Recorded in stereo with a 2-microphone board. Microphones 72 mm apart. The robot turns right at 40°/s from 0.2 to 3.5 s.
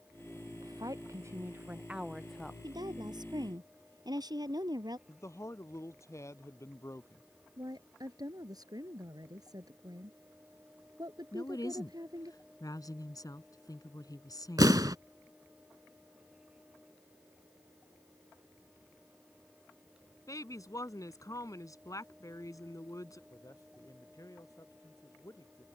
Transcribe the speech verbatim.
The fight continued for an hour until... He died last spring, and as she had no near relative... The heart of little Tad had been broken. Why, I've done all the screaming already, said the Queen. What would be no, the good isn't. of having a... Rousing himself to think of what he was saying. Babies wasn't as common as blackberries in the woods. For thus the immaterial substances wouldn't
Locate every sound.
0.6 s a woman speaking: 65° right; by 2.5 s 10° left
2.6 s a woman speaking: 110° right; by 5.0 s 75° right
5.1 s a man speaking: 45° left (ahead or behind)
7.6 s a woman speaking: 65° right (ahead or behind)
11.3 s a woman speaking: 60° left (ahead or behind)
14.6 s an explosion: 60° right (ahead or behind)
20.3 s a woman speaking: 55° left (ahead or behind)
23.3 s a man speaking: 50° left (ahead or behind)